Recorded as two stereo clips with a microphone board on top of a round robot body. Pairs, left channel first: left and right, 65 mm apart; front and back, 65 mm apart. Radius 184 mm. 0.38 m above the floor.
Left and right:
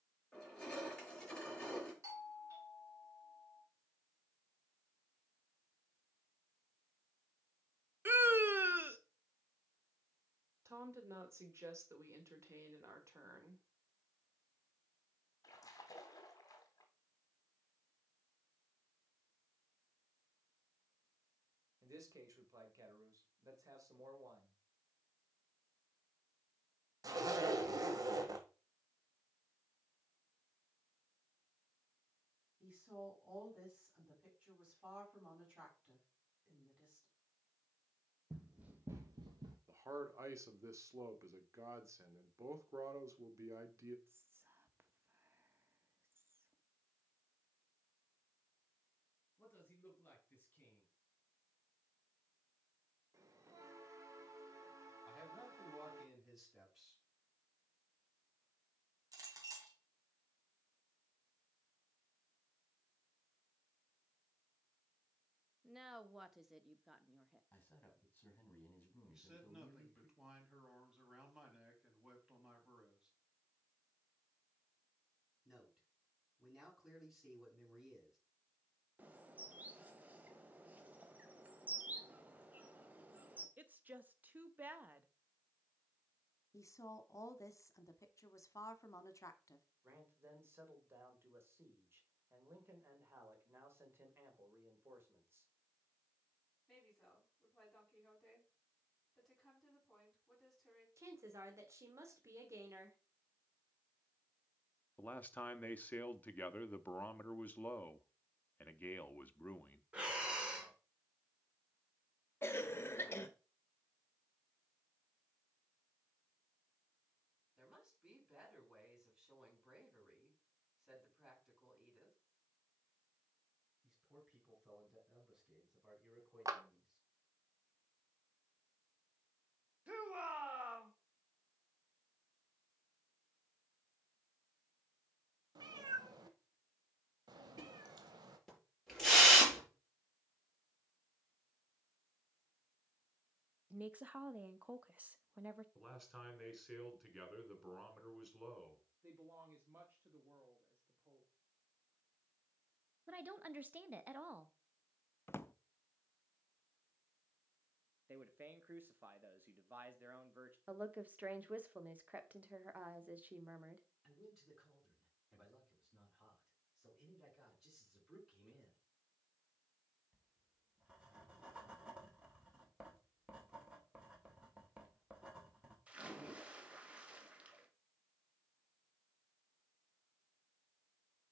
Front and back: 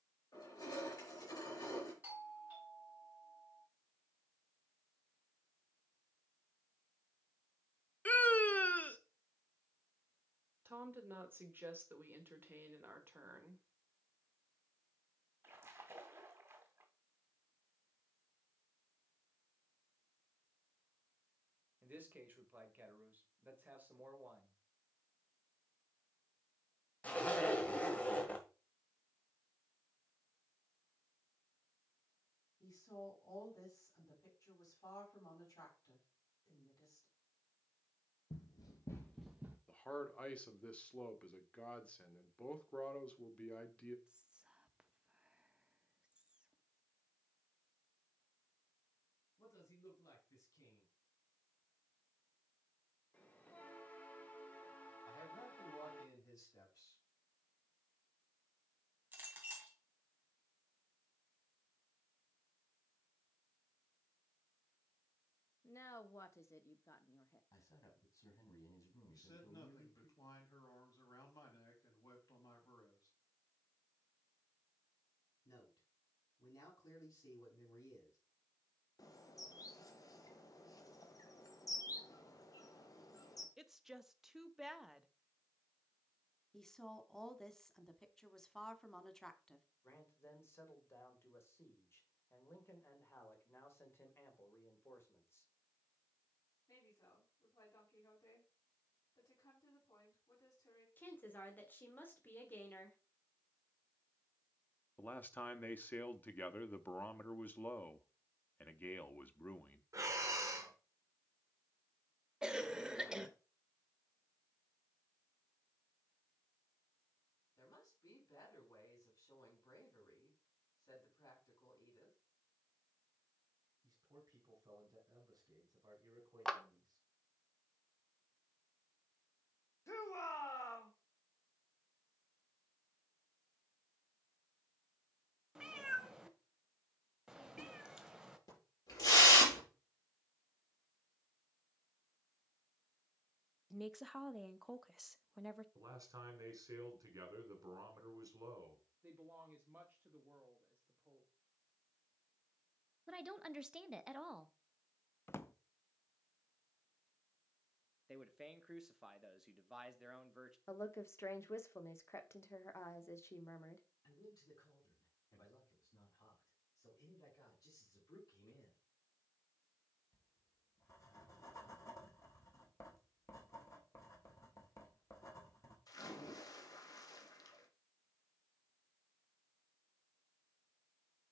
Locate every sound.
0.3 s crushing: 10° left, 5.5 m
2.0 s a doorbell: 120° right, 3.5 m
8.1 s a scream: 50° right, 0.9 m
10.7 s a woman speaking: 125° right, 2.0 m
15.4 s a splash: 125° left, 0.5 m
21.8 s a man speaking: 120° right, 2 m
27.0 s a zipper: 65° right, 1.6 m
32.6 s a woman speaking: 15° right, 4.5 m
38.3 s running footsteps: 10° right, 1.2 m; by 39.6 s 125° right, 0.8 m
39.7 s a man speaking: 65° right, 1.6 m
44.1 s whispering: 115° right, 1.3 m
49.4 s a man speaking: 25° left, 4 m
53.1 s a bell: 60° right, 1.6 m
55.1 s a man speaking: straight ahead, 6 m
59.1 s a clink: 120° right, 2.5 m
65.6 s a woman speaking: 5° right, 1.0 m
67.5 s a man speaking: 25° left, 3.5 m
69.1 s a man speaking: 10° right, 3.5 m
75.5 s a man speaking: 5° right, 6 m
79.0 s a bird: 25° right, 1.3 m
83.6 s a woman speaking: 100° right, 1.1 m
86.5 s a woman speaking: 80° left, 1.2 m
89.8 s a man speaking: 45° right, 3 m
96.7 s a woman speaking: straight ahead, 4.5 m
101.0 s a woman speaking: 55° right, 1.8 m
105.0 s a man speaking: 40° left, 0.9 m
109.9 s breathing: 160° right, 2 m
112.4 s a cough: 110° left, 1.0 m
117.6 s a woman speaking: 10° right, 6 m
123.8 s a man speaking: 175° right, 2.5 m
126.5 s a clap: 80° right, 1.4 m
129.9 s a shout: 25° right, 2.5 m
135.6 s a cat meowing: 100° right, 0.8 m
137.6 s a splash: 5° left, 5.5 m
143.7 s a woman speaking: 95° right, 1.0 m
145.8 s a man speaking: 175° right, 2.5 m
149.0 s a woman speaking: 130° right, 1.6 m
153.1 s a woman speaking: 115° right, 0.9 m
155.3 s a drawer: 40° left, 0.6 m
158.1 s a man speaking: 105° right, 1.0 m
160.7 s a woman speaking: 30° right, 1.2 m
164.0 s a man speaking: straight ahead, 5.5 m
170.1 s writing: 20° right, 2.5 m
175.9 s a splash: 20° right, 1.4 m